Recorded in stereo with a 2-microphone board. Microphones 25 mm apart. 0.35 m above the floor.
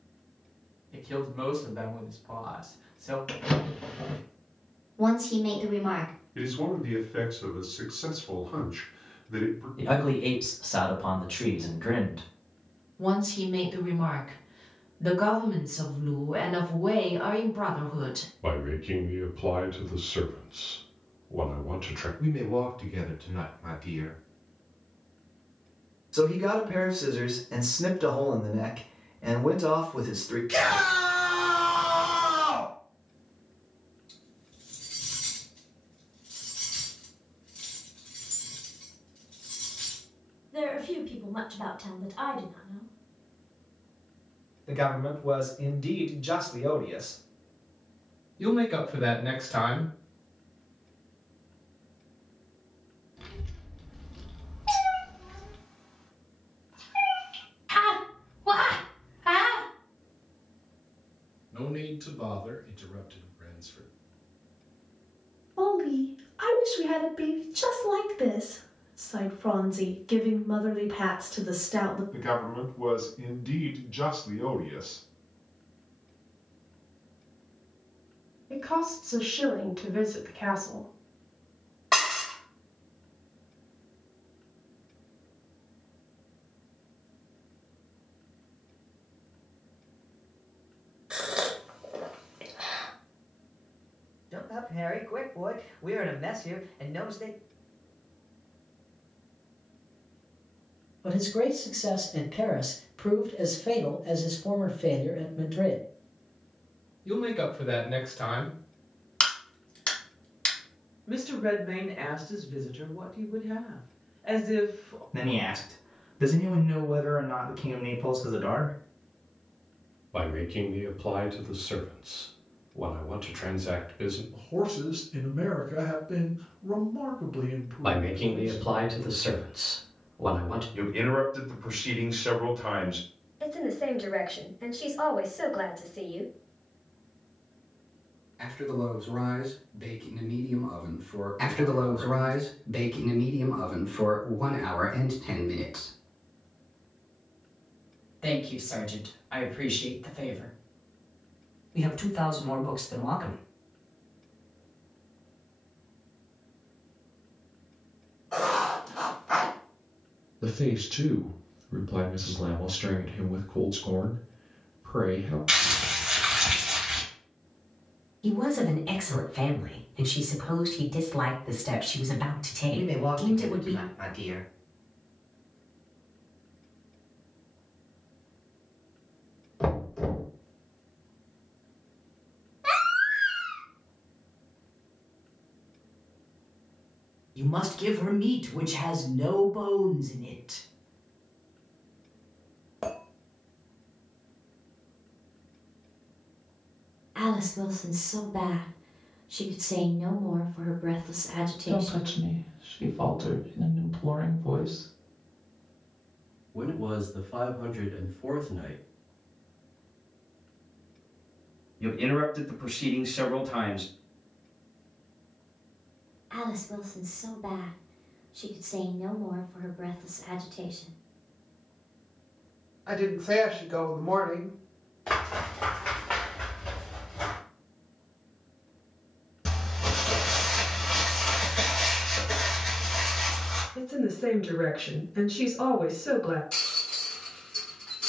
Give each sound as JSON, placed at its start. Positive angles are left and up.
{"t": 0.9, "sound": "a man speaking", "side_deg": -25, "distance_m": 1.3}
{"t": 3.3, "sound": "a drawer", "side_deg": 65, "distance_m": 1.8}
{"t": 5.0, "sound": "a woman speaking", "side_deg": 5, "distance_m": 1.5}
{"t": 6.3, "sound": "a man speaking", "side_deg": -30, "distance_m": 1.2}
{"t": 9.8, "sound": "a man speaking", "side_deg": 50, "distance_m": 1.2}
{"t": 13.0, "sound": "a woman speaking", "side_deg": 30, "distance_m": 1.2}
{"t": 18.4, "sound": "a man speaking", "side_deg": -25, "distance_m": 1.2}
{"t": 22.2, "sound": "a man speaking", "side_deg": 35, "distance_m": 1.7}
{"t": 26.1, "sound": "a man speaking", "side_deg": -25, "distance_m": 0.9}
{"t": 30.5, "sound": "a scream", "side_deg": 45, "distance_m": 2.0}
{"t": 34.1, "sound": "cutlery clinking", "side_deg": 55, "distance_m": 1.2}
{"t": 40.5, "sound": "a woman speaking", "side_deg": -35, "distance_m": 1.1}
{"t": 44.7, "sound": "a man speaking", "side_deg": 30, "distance_m": 1.1}
{"t": 48.4, "sound": "a man speaking", "side_deg": 15, "distance_m": 1.3}
{"t": 53.2, "sound": "a child speaking", "side_deg": 0, "distance_m": 0.6}
{"t": 54.7, "sound": "a cat meowing", "side_deg": 65, "distance_m": 1.0}
{"t": 57.7, "sound": "a scream", "side_deg": 25, "distance_m": 1.8}
{"t": 61.5, "sound": "a man speaking", "side_deg": 25, "distance_m": 1.8}
{"t": 65.6, "sound": "a woman speaking", "side_deg": -5, "distance_m": 1.4}
{"t": 72.1, "sound": "a man speaking", "side_deg": 50, "distance_m": 2.0}
{"t": 78.5, "sound": "a woman speaking", "side_deg": -15, "distance_m": 1.4}
{"t": 81.9, "sound": "dishes clattering", "side_deg": 10, "distance_m": 1.1}
{"t": 91.1, "sound": "a gasp", "side_deg": -50, "distance_m": 0.6}
{"t": 94.3, "sound": "a man speaking", "side_deg": 15, "distance_m": 1.5}
{"t": 101.0, "sound": "a man speaking", "side_deg": 30, "distance_m": 1.1}
{"t": 107.0, "sound": "a man speaking", "side_deg": 30, "distance_m": 0.9}
{"t": 109.2, "sound": "a crack", "side_deg": 80, "distance_m": 0.9}
{"t": 111.1, "sound": "a woman speaking", "side_deg": -10, "distance_m": 0.8}
{"t": 115.1, "sound": "a man speaking", "side_deg": -20, "distance_m": 1.7}
{"t": 120.1, "sound": "a man speaking", "side_deg": -20, "distance_m": 1.2}
{"t": 124.3, "sound": "a man speaking", "side_deg": -20, "distance_m": 1.5}
{"t": 127.8, "sound": "a man speaking", "side_deg": -20, "distance_m": 1.3}
{"t": 130.7, "sound": "a man speaking", "side_deg": -20, "distance_m": 1.0}
{"t": 133.4, "sound": "a woman speaking", "side_deg": 25, "distance_m": 1.5}
{"t": 138.4, "sound": "a man speaking", "side_deg": -25, "distance_m": 1.2}
{"t": 141.4, "sound": "a man speaking", "side_deg": 10, "distance_m": 1.0}
{"t": 148.2, "sound": "a woman speaking", "side_deg": 50, "distance_m": 1.6}
{"t": 151.7, "sound": "a man speaking", "side_deg": 45, "distance_m": 1.9}
{"t": 158.3, "sound": "writing", "side_deg": 25, "distance_m": 1.9}
{"t": 160.4, "sound": "a man speaking", "side_deg": -20, "distance_m": 1.0}
{"t": 165.5, "sound": "crumpling", "side_deg": -35, "distance_m": 1.0}
{"t": 168.2, "sound": "a woman speaking", "side_deg": 25, "distance_m": 1.5}
{"t": 172.8, "sound": "a man speaking", "side_deg": 45, "distance_m": 1.6}
{"t": 179.6, "sound": "knocking", "side_deg": 25, "distance_m": 0.6}
{"t": 182.6, "sound": "a baby crying", "side_deg": -25, "distance_m": 0.7}
{"t": 187.4, "sound": "a man speaking", "side_deg": -20, "distance_m": 0.8}
{"t": 192.8, "sound": "a clink", "side_deg": -10, "distance_m": 0.5}
{"t": 197.2, "sound": "a woman speaking", "side_deg": -20, "distance_m": 0.8}
{"t": 201.7, "sound": "a woman speaking", "side_deg": 25, "distance_m": 1.4}
{"t": 206.5, "sound": "a man speaking", "side_deg": 30, "distance_m": 1.9}
{"t": 211.8, "sound": "a man speaking", "side_deg": 35, "distance_m": 1.6}
{"t": 216.3, "sound": "a woman speaking", "side_deg": 0, "distance_m": 1.0}
{"t": 222.9, "sound": "a woman speaking", "side_deg": -25, "distance_m": 1.3}
{"t": 225.1, "sound": "footsteps", "side_deg": 65, "distance_m": 1.4}
{"t": 229.4, "sound": "crumpling", "side_deg": 20, "distance_m": 0.9}
{"t": 233.8, "sound": "a woman speaking", "side_deg": 40, "distance_m": 1.9}
{"t": 236.5, "sound": "a rattle", "side_deg": 50, "distance_m": 1.9}